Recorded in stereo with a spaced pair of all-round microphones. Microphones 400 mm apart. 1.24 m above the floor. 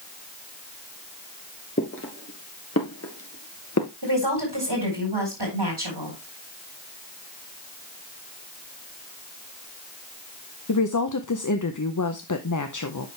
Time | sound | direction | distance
1.8 | footsteps | 30° left (ahead or behind) | 2 m
4.0 | a woman speaking | 85° right | 4.5 m
10.7 | a woman speaking | 50° left (ahead or behind) | 0.8 m